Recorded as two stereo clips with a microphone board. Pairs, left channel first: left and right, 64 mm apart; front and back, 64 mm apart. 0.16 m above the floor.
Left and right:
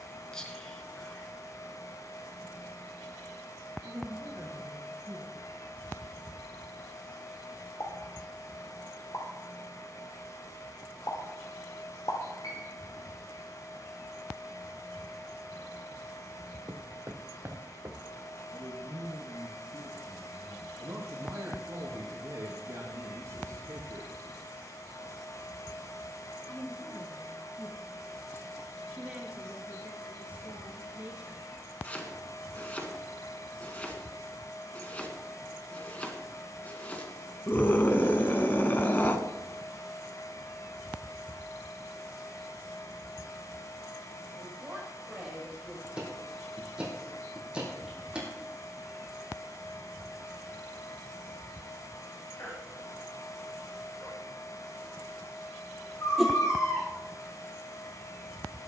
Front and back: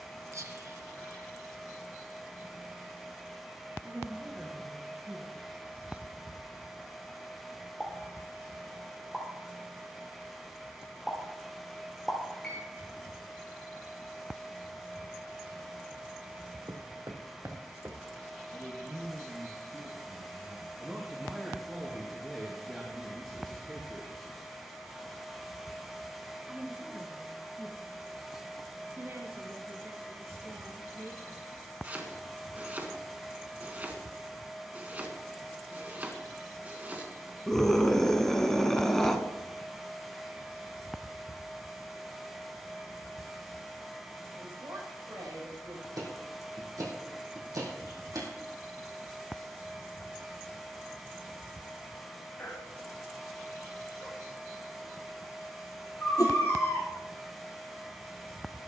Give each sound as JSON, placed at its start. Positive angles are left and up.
{"t": 0.3, "sound": "whispering", "azimuth_deg": 165, "distance_m": 1.9}
{"t": 3.9, "sound": "a woman speaking", "azimuth_deg": -115, "distance_m": 2.5}
{"t": 7.8, "sound": "a pop", "azimuth_deg": 85, "distance_m": 2.5}
{"t": 12.4, "sound": "a piano", "azimuth_deg": 80, "distance_m": 3.0}
{"t": 16.7, "sound": "footsteps", "azimuth_deg": -145, "distance_m": 1.8}
{"t": 18.5, "sound": "a man speaking", "azimuth_deg": -135, "distance_m": 3.0}
{"t": 20.8, "sound": "a man speaking", "azimuth_deg": -90, "distance_m": 3.0}
{"t": 26.5, "sound": "a woman speaking", "azimuth_deg": 100, "distance_m": 2.0}
{"t": 29.0, "sound": "a woman speaking", "azimuth_deg": -150, "distance_m": 1.9}
{"t": 31.8, "sound": "chopping", "azimuth_deg": 140, "distance_m": 1.8}
{"t": 37.5, "sound": "a scream", "azimuth_deg": 75, "distance_m": 1.2}
{"t": 44.4, "sound": "a woman speaking", "azimuth_deg": -165, "distance_m": 7.5}
{"t": 46.0, "sound": "ticking", "azimuth_deg": -160, "distance_m": 4.0}
{"t": 52.4, "sound": "a baby crying", "azimuth_deg": 60, "distance_m": 6.0}
{"t": 56.2, "sound": "a whoosh", "azimuth_deg": 0, "distance_m": 2.0}